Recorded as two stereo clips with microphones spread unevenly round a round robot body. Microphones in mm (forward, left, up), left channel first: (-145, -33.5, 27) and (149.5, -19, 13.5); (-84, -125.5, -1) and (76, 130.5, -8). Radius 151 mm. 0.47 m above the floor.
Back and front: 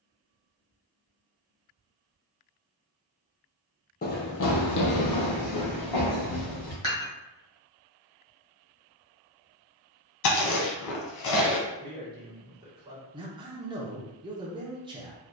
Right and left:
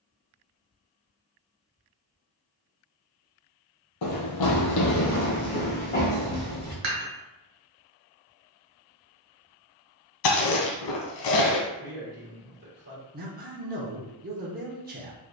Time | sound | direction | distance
4.0 | running footsteps | 120° right | 1.0 m
6.8 | dishes clattering | 105° left | 1.7 m
10.2 | chewing | 145° right | 1.0 m
11.8 | a man speaking | 65° left | 1.2 m
13.1 | a man speaking | 55° left | 0.7 m